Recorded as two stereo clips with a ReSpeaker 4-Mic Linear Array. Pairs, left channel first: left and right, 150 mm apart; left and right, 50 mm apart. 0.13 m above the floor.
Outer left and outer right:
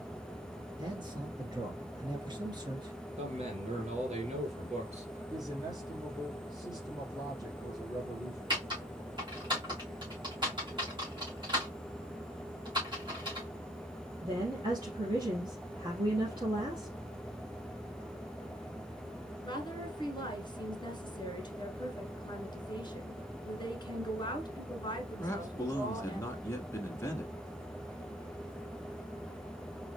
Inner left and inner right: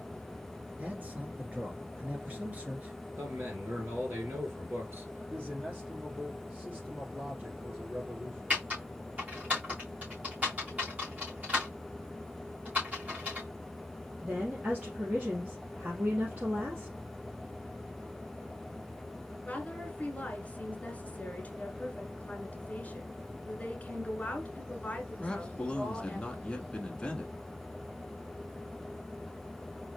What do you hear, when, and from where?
0.8 s a man speaking: 30° right (ahead or behind), 2 m
3.2 s a man speaking: 50° right (ahead or behind), 2.5 m
5.3 s a man speaking: 30° right (ahead or behind), 3 m
8.5 s typing on a keyboard: 30° right (ahead or behind), 3 m
14.2 s a woman speaking: 30° right (ahead or behind), 2.5 m
19.4 s a woman speaking: 30° left (ahead or behind), 1.5 m
25.2 s a man speaking: 20° left (ahead or behind), 1.1 m